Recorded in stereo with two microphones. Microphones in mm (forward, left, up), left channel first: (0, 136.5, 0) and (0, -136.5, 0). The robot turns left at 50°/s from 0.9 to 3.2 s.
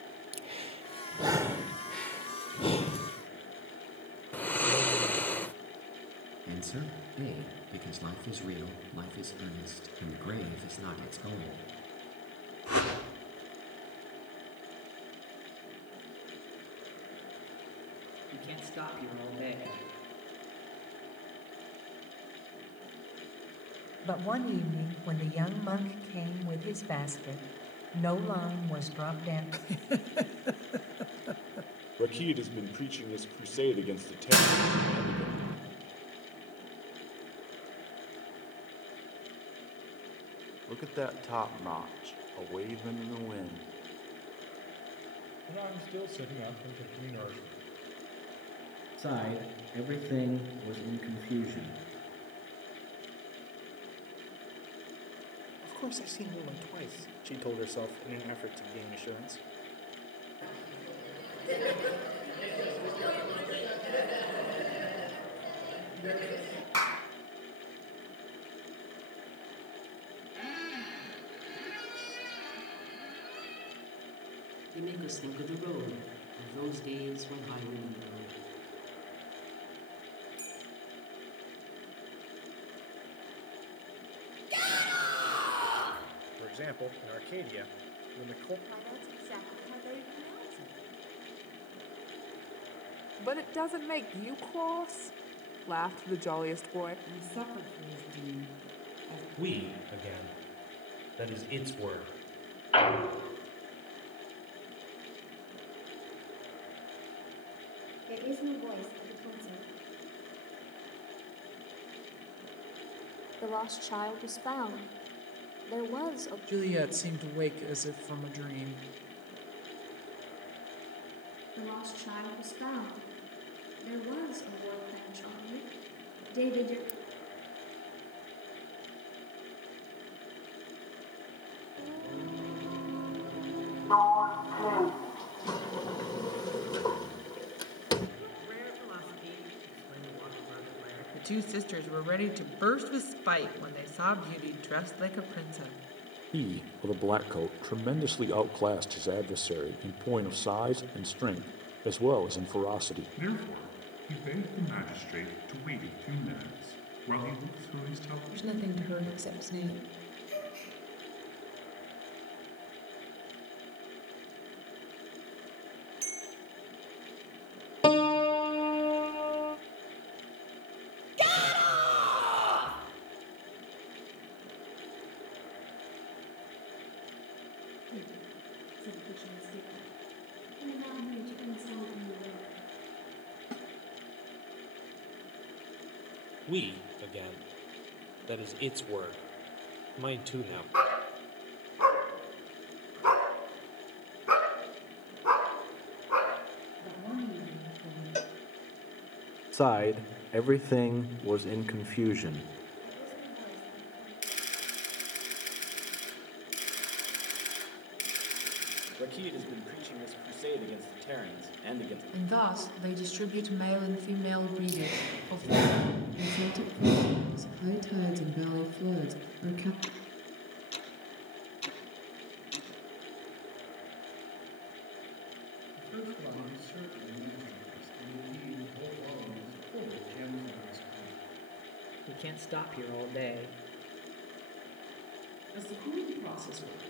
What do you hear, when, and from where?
0.3 s breathing: 20° right (ahead or behind), 0.8 m; by 3.1 s 25° left (ahead or behind), 0.8 m
4.3 s snoring: 5° left (ahead or behind), 0.5 m
6.5 s a man speaking: 55° right (ahead or behind), 3 m
12.7 s a whoosh: 60° left (ahead or behind), 7 m
18.3 s a man speaking: 75° right (ahead or behind), 6 m
19.6 s a guitar: 35° right (ahead or behind), 3 m
24.0 s a woman speaking: 10° left (ahead or behind), 2 m
29.5 s a giggle: 10° left (ahead or behind), 0.9 m
32.0 s a man speaking: 25° left (ahead or behind), 1.2 m
34.3 s a door slam: 65° right (ahead or behind), 1.7 m
40.7 s a man speaking: centre (ahead or behind), 1.1 m
45.5 s a man speaking: 30° right (ahead or behind), 2 m
49.0 s a man speaking: 45° right (ahead or behind), 4.5 m
55.6 s a man speaking: 30° left (ahead or behind), 1.2 m
60.4 s laughter: 30° left (ahead or behind), 4.5 m
66.7 s a clap: 75° right (ahead or behind), 3.5 m
70.3 s a squeak: centre (ahead or behind), 4 m
74.7 s a woman speaking: 60° right (ahead or behind), 3.5 m
80.4 s a bell: 15° left (ahead or behind), 3.5 m
84.5 s a shout: 15° right (ahead or behind), 6.5 m
86.4 s a man speaking: 45° right (ahead or behind), 1.3 m
88.7 s a woman speaking: 45° right (ahead or behind), 2.5 m
93.2 s a woman speaking: 10° left (ahead or behind), 0.8 m
97.1 s a woman speaking: 20° right (ahead or behind), 3.5 m
99.4 s a man speaking: 35° right (ahead or behind), 1.9 m
102.7 s a clunk: 20° left (ahead or behind), 1.6 m
108.1 s a woman speaking: 70° right (ahead or behind), 6 m
113.4 s a woman speaking: 15° left (ahead or behind), 1.3 m
116.5 s a woman speaking: 45° right (ahead or behind), 1.4 m
121.6 s a woman speaking: 50° left (ahead or behind), 6 m
126.9 s a ringtone: 55° left (ahead or behind), 0.7 m
131.8 s singing: 55° right (ahead or behind), 1.3 m
133.9 s a sliding door: 15° left (ahead or behind), 0.9 m
138.2 s a man speaking: 65° right (ahead or behind), 5.5 m
141.1 s a woman speaking: 60° left (ahead or behind), 1.5 m
146.3 s a man speaking: 15° right (ahead or behind), 0.8 m
153.2 s a man speaking: 45° left (ahead or behind), 3.5 m
158.3 s a woman speaking: 40° right (ahead or behind), 2.5 m
160.3 s a gasp: 50° left (ahead or behind), 8 m
166.0 s a bell: 60° right (ahead or behind), 3 m
167.8 s a piano: 20° left (ahead or behind), 0.6 m
171.2 s a shout: 25° right (ahead or behind), 1.7 m
177.9 s a woman speaking: 35° left (ahead or behind), 8 m
183.5 s a snare drum: 50° right (ahead or behind), 1.8 m
186.5 s a man speaking: 20° right (ahead or behind), 0.9 m
190.7 s a dog barking: 75° left (ahead or behind), 5 m
196.8 s a woman speaking: 15° right (ahead or behind), 8 m
198.2 s a cowbell: 25° left (ahead or behind), 0.8 m
199.5 s a man speaking: 10° left (ahead or behind), 0.9 m
202.8 s a woman speaking: 55° left (ahead or behind), 2.5 m
204.2 s a camera shutter: 25° left (ahead or behind), 4 m
209.0 s a man speaking: 45° right (ahead or behind), 2 m
212.1 s a woman speaking: 65° right (ahead or behind), 2 m
214.7 s breathing: 40° right (ahead or behind), 8 m
216.2 s a woman speaking: 50° right (ahead or behind), 4.5 m
219.8 s ticking: 20° left (ahead or behind), 2 m
225.8 s a man speaking: 65° right (ahead or behind), 7 m
232.1 s a man speaking: 40° left (ahead or behind), 1.2 m
235.5 s a woman speaking: 40° right (ahead or behind), 7 m